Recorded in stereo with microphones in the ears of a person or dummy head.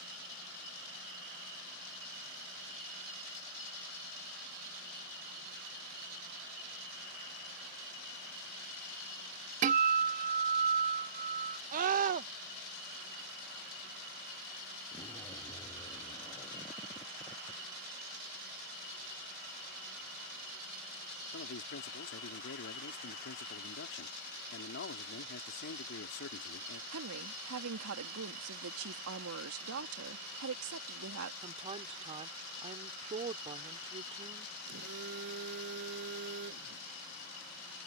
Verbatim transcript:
Some of these principles have even greater evidence than the principle of induction, and the knowledge of them has the same degree of certainty as... Henry, having caught a glimpse of the chief armorer's daughter, had accepted without... From time to time, I am implored by him to return.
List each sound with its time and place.
9.6 s a guitar: 45° right (ahead or behind)
11.7 s a scream: 45° right (ahead or behind)
14.9 s a zipper: 25° left (ahead or behind)
21.3 s a man speaking: 65° left (ahead or behind)
26.9 s a woman speaking: 75° right (ahead or behind)
31.4 s a woman speaking: 30° right (ahead or behind)
34.7 s a phone buzzing: 65° right (ahead or behind)